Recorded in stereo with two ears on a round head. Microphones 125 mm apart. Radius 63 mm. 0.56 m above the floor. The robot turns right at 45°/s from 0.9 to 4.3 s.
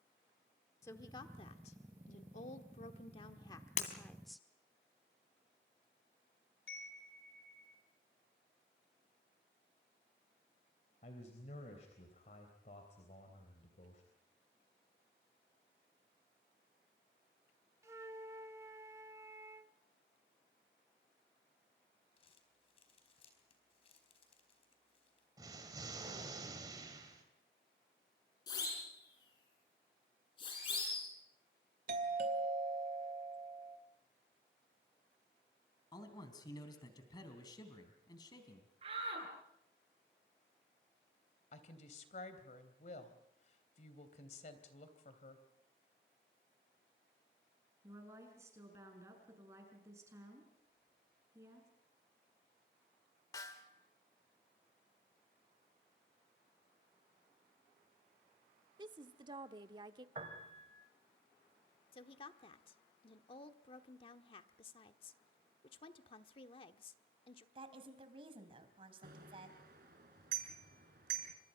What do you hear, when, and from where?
0.8 s a woman speaking: 25° left, 1.3 m; by 4.5 s straight behind, 1.3 m
3.8 s breaking glass: 60° left (ahead or behind), 3 m; by 3.9 s 55° left (ahead or behind), 3 m
6.7 s a chime: 85° left, 7.5 m
11.0 s a man speaking: 50° left (ahead or behind), 3.5 m
17.8 s a flute: 20° right (ahead or behind), 0.9 m
22.2 s crumpling: 45° left (ahead or behind), 4.5 m
25.4 s an explosion: 30° right (ahead or behind), 3 m
28.5 s a siren: 30° left (ahead or behind), 7.5 m; by 31.1 s 40° left (ahead or behind), 8 m
31.9 s a doorbell: 65° right (ahead or behind), 2.5 m
35.9 s a man speaking: 30° left (ahead or behind), 3.5 m
38.8 s a shout: 40° right (ahead or behind), 10 m
41.5 s a woman speaking: 55° left (ahead or behind), 3 m
47.8 s a woman speaking: 20° right (ahead or behind), 6 m
53.3 s a snare drum: 25° left (ahead or behind), 2 m
58.8 s a woman speaking: 30° right (ahead or behind), 1.1 m
60.1 s a piano: 40° right (ahead or behind), 2.5 m
61.9 s a woman speaking: 40° left (ahead or behind), 1.2 m
67.5 s a woman speaking: 40° right (ahead or behind), 3.5 m
69.0 s a bicycle bell: 75° right (ahead or behind), 5 m